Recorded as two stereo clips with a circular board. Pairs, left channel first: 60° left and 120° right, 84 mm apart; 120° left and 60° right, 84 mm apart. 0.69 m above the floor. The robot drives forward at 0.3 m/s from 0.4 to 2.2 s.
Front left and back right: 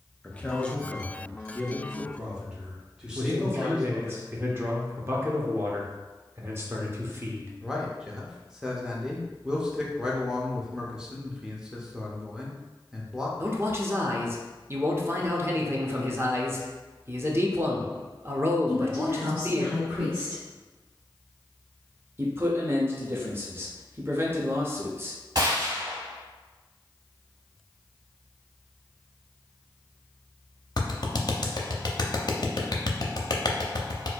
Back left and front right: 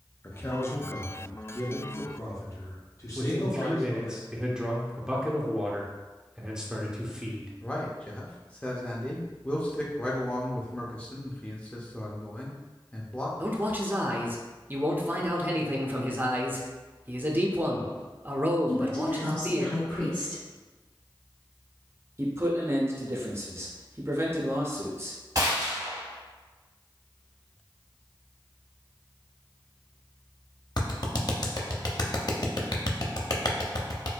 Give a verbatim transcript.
Our cows were come, given for provender, to Within save three lives. days, it had drunk a bucket of water and had started to feed. Right, Jeff, says Andy. We'll stick right along with Murchison if he insists on going. And Block. Don't watch his eyes. You won't find out anything from his eyes. He is a deep one. A rogue, but watch not the high priest. He put an end to differences. He prevented lawsuits.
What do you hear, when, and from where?
0.2 s a man speaking: 115° left, 0.5 m; by 4.2 s 160° left, 0.8 m
3.1 s a man speaking: 130° right, 0.7 m
7.6 s a man speaking: 170° left, 0.6 m
13.4 s a man speaking: 100° right, 0.5 m
18.7 s a woman speaking: 175° left, 1.2 m
22.2 s a man speaking: 85° right, 0.6 m
25.4 s a gunshot: 95° right, 0.9 m
30.8 s a clap: 90° left, 0.5 m